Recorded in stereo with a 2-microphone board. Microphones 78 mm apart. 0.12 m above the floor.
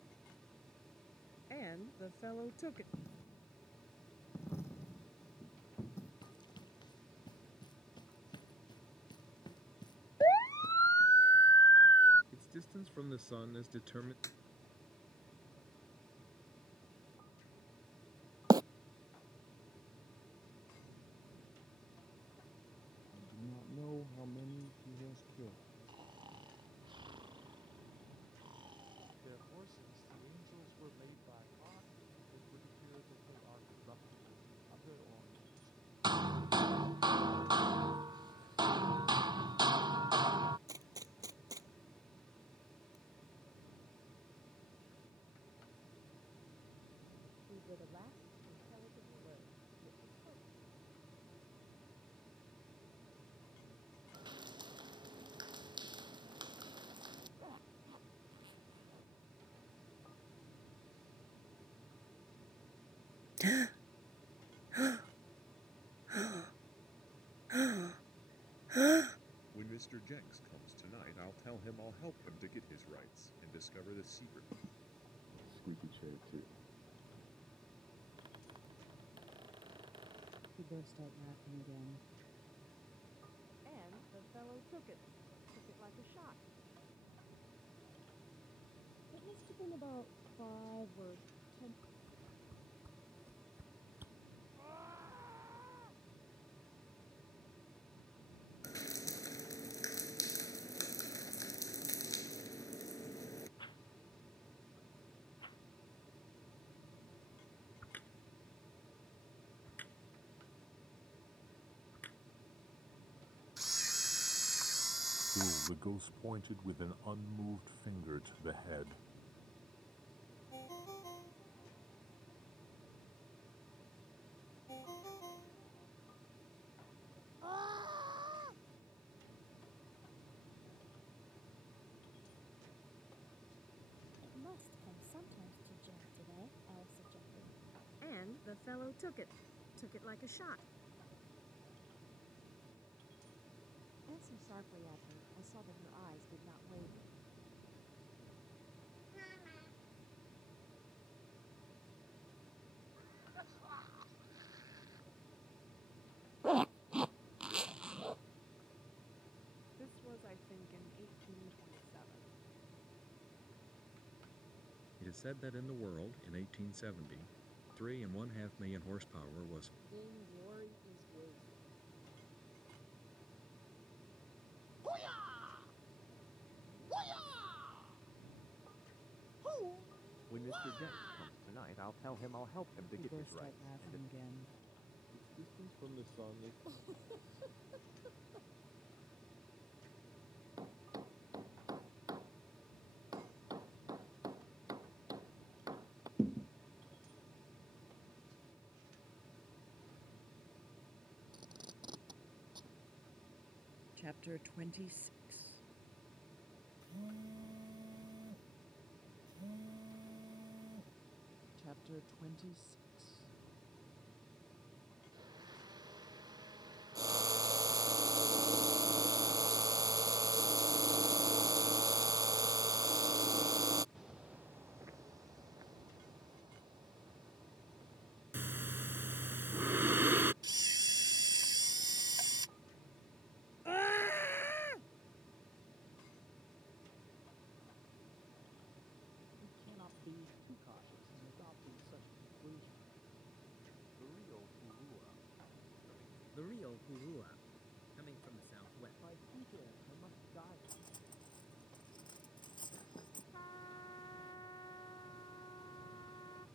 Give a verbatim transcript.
And the fellow took it. Its distance from the sun is determined. How many he has killed. Their horses, the angels, were made by God. It would appear that they are corruptible of their organs. These were the last intelligible words which were spoken. When Mister Jenks comes tonight, I'll tell him I'll help him to get his rights and discover the secret. Squeaky chair, too. He burst out laughing again. And the fellow took it. Took it like a shot. It must have been about five or ten... Still, the ghost pointed with an unmoved finger to the head. It must come sometimes to Jack today, Alice suggested. And the fellow took it. Took it like a shot. Glancing sharply at her, I saw that her eyes did not waver. This was, I think, in eighteen twenty-seven. It is said that in the world, in eighteen seventy, three and one half million horsepower was... In glory is wisdom. When Mister Jenks comes tonight, I'll tell him I'll help him to he get his rights. Laughing and again. Its distance from the sun is... Chapter twenty-six. Chapter twenty-six. The real Hurua, coming from the southwest. My people, I must die.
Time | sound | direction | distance
1.5 | a woman speaking | 45° left (ahead or behind) | ?
2.9 | a dropped coin | 35° left (ahead or behind) | ?
6.2 | running footsteps | 65° left (ahead or behind) | ?
10.2 | a siren | 50° left (ahead or behind) | ?
12.3 | a man speaking | 10° right (ahead or behind) | ?
14.2 | a snare drum | 45° left (ahead or behind) | ?
18.5 | a bird | 55° right (ahead or behind) | ?
23.1 | a man speaking | 55° left (ahead or behind) | ?
25.9 | snoring | 85° right | ?
29.2 | a man speaking | 55° right (ahead or behind) | ?
36.0 | hammering | 65° right (ahead or behind) | ?
40.7 | a gunshot | 50° right (ahead or behind) | ?
47.5 | a woman speaking | 65° right (ahead or behind) | ?
54.1 | dripping | 75° right (ahead or behind) | ?
57.4 | a zipper | 80° right | ?
63.4 | a gasp | 45° right (ahead or behind) | ?
69.5 | a man speaking | 45° left (ahead or behind) | ?
74.5 | a squeak | 85° right | ?
80.6 | a woman speaking | 50° right (ahead or behind) | ?
83.7 | a woman speaking | 25° right (ahead or behind) | ?
89.1 | a woman speaking | 70° left (ahead or behind) | ?
91.8 | a whoosh | 30° right (ahead or behind) | ?
94.6 | a scream | 35° right (ahead or behind) | ?
98.6 | dripping | 50° left (ahead or behind) | ?
103.6 | a whoosh | 75° left (ahead or behind) | ?
107.8 | a crack | 25° left (ahead or behind) | ?
113.6 | a camera shutter | 5° right (ahead or behind) | ?
115.3 | a man speaking | 75° right (ahead or behind) | ?
120.5 | a ringtone | 45° left (ahead or behind) | ?
127.4 | a scream | 75° right (ahead or behind) | ?
134.2 | a woman speaking | 25° right (ahead or behind) | ?
138.0 | a woman speaking | 40° left (ahead or behind) | ?
144.1 | a woman speaking | 45° right (ahead or behind) | ?
149.1 | a child speaking | centre (ahead or behind) | ?
153.0 | a cough | 50° right (ahead or behind) | ?
156.4 | a zipper | 10° right (ahead or behind) | ?
159.8 | a woman speaking | 15° left (ahead or behind) | ?
165.0 | a man speaking | 10° left (ahead or behind) | ?
169.8 | a woman speaking | 55° right (ahead or behind) | ?
174.8 | a shout | 15° right (ahead or behind) | ?
180.3 | a man speaking | 40° left (ahead or behind) | ?
183.0 | a woman speaking | 25° left (ahead or behind) | ?
185.1 | a man speaking | 60° right (ahead or behind) | ?
186.7 | a giggle | 45° right (ahead or behind) | ?
190.6 | a thud | 50° right (ahead or behind) | ?
196.2 | a thud | 5° left (ahead or behind) | ?
201.3 | tape being pulled | 75° right (ahead or behind) | ?
204.0 | a woman speaking | 20° right (ahead or behind) | ?
206.8 | a phone buzzing | 65° right (ahead or behind) | ?
211.6 | a woman speaking | 5° right (ahead or behind) | ?
215.1 | a blender | 60° right (ahead or behind) | ?
216.9 | a drill | 50° right (ahead or behind) | ?
223.9 | footsteps | 5° right (ahead or behind) | ?
228.3 | breathing | 30° right (ahead or behind) | ?
230.4 | a camera shutter | 65° right (ahead or behind) | ?
233.7 | a scream | 30° left (ahead or behind) | ?
239.4 | a man speaking | 75° right (ahead or behind) | ?
244.0 | a man speaking | 5° right (ahead or behind) | ?
246.3 | a man speaking | 25° left (ahead or behind) | ?
249.0 | a man speaking | 45° left (ahead or behind) | ?
250.7 | cutlery clinking | 80° left | ?
253.3 | a trumpet | 65° left (ahead or behind) | ?